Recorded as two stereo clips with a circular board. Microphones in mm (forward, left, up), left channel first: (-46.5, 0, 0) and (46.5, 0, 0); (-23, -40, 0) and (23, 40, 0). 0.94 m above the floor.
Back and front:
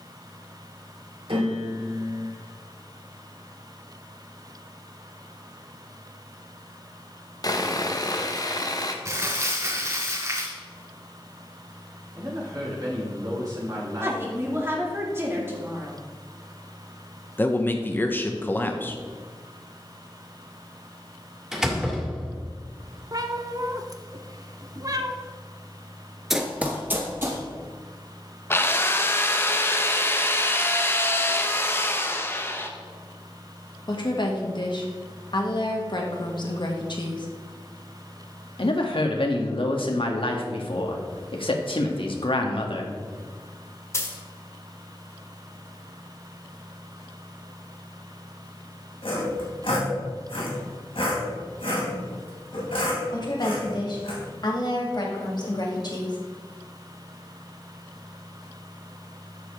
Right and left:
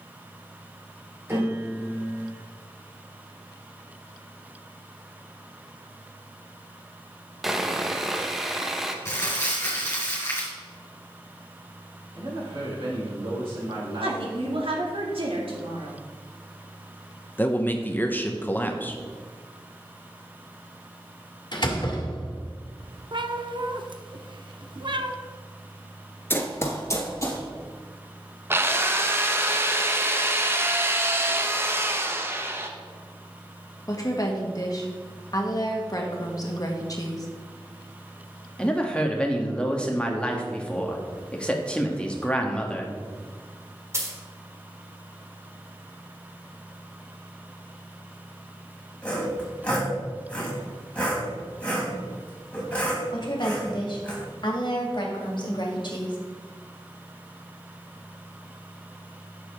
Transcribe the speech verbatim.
never heard of any Dolores in my life. I think we will have it for dinner tomorrow. That will make the airship collapse. Butter a baking dish, add a layer of breadcrumbs and grated cheese. I never heard of any Lois in my life before, except Timothy's grandmother. Butter a baking dish, add a layer of breadcrumbs and grated cheese.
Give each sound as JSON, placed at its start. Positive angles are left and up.
{"t": 1.3, "sound": "a piano", "azimuth_deg": 0, "distance_m": 3.5}
{"t": 7.4, "sound": "sawing", "azimuth_deg": 145, "distance_m": 0.9}
{"t": 9.1, "sound": "crumpling", "azimuth_deg": -60, "distance_m": 3.0}
{"t": 12.1, "sound": "a woman speaking", "azimuth_deg": 40, "distance_m": 4.0}
{"t": 14.0, "sound": "a woman speaking", "azimuth_deg": 60, "distance_m": 2.0}
{"t": 17.4, "sound": "a man speaking", "azimuth_deg": -155, "distance_m": 0.8}
{"t": 21.5, "sound": "a door slam", "azimuth_deg": -85, "distance_m": 1.7}
{"t": 23.1, "sound": "a cat meowing", "azimuth_deg": 40, "distance_m": 0.7}
{"t": 26.3, "sound": "running footsteps", "azimuth_deg": -85, "distance_m": 1.0}
{"t": 28.5, "sound": "a drill", "azimuth_deg": 120, "distance_m": 0.8}
{"t": 33.9, "sound": "a woman speaking", "azimuth_deg": -160, "distance_m": 1.5}
{"t": 38.6, "sound": "a woman speaking", "azimuth_deg": 160, "distance_m": 1.4}
{"t": 43.9, "sound": "a dropped coin", "azimuth_deg": 120, "distance_m": 1.5}
{"t": 49.0, "sound": "sawing", "azimuth_deg": 165, "distance_m": 3.5}
{"t": 53.1, "sound": "a woman speaking", "azimuth_deg": -150, "distance_m": 2.0}